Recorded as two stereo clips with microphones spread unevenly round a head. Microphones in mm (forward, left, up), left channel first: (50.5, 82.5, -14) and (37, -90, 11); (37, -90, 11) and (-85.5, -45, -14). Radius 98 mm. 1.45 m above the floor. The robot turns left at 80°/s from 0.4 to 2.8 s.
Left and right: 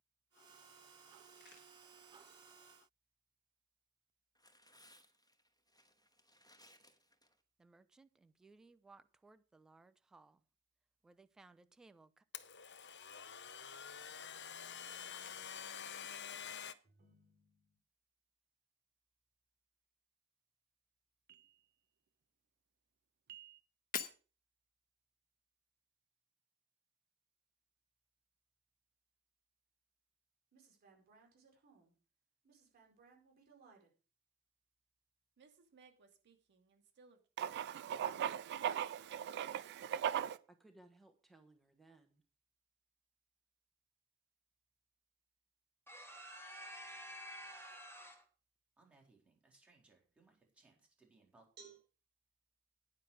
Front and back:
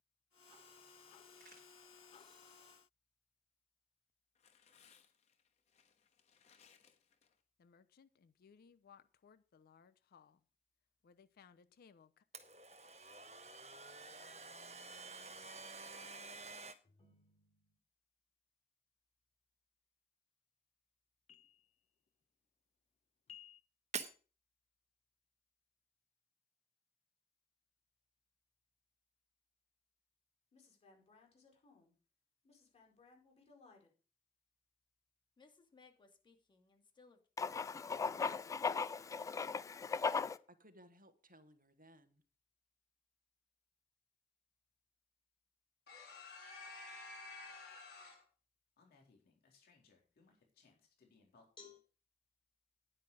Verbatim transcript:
The merchant and Beauty walked toward the large hall, where they found a table. Co- Missus Van Brandt is at home. Missus Van Brandt will be delighted. Missus Meg was speaking and still... I could not help telling her then. On that evening, a stranger who might have chanced to be involved...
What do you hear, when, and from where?
1.4 s a crack: 140° left, 2.5 m; by 1.7 s 115° left, 2.5 m
4.3 s tearing paper: 15° left, 1.2 m
7.6 s a woman speaking: 10° right, 0.8 m
12.3 s a blender: 105° left, 0.5 m
16.8 s a ringtone: 60° right, 3 m
21.3 s a bell: 65° right, 0.8 m
23.9 s breaking glass: 120° left, 0.8 m
30.5 s a woman speaking: 60° right, 5 m
35.4 s a woman speaking: 75° right, 2.5 m
37.4 s writing: 90° right, 0.6 m
40.5 s a woman speaking: 175° left, 1.2 m
45.9 s a scream: 10° left, 3 m
48.8 s a man speaking: 10° right, 4 m
51.6 s a cowbell: 70° right, 5 m